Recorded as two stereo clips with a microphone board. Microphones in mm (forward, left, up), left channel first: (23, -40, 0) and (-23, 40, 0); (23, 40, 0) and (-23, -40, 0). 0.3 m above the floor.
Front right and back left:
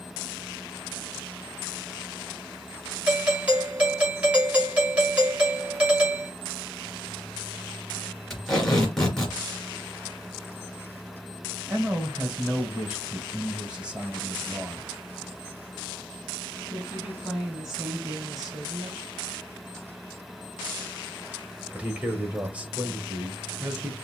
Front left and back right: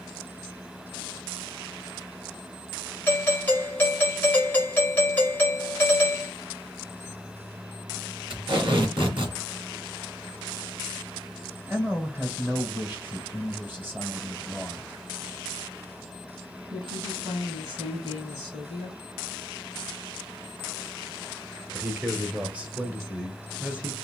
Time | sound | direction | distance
3.1 | a doorbell | 70° left | 1.3 m
8.3 | tape being pulled | 145° right | 3 m
11.7 | a man speaking | 175° right | 1.6 m
16.7 | a woman speaking | 160° right | 3 m
21.7 | a man speaking | straight behind | 1.1 m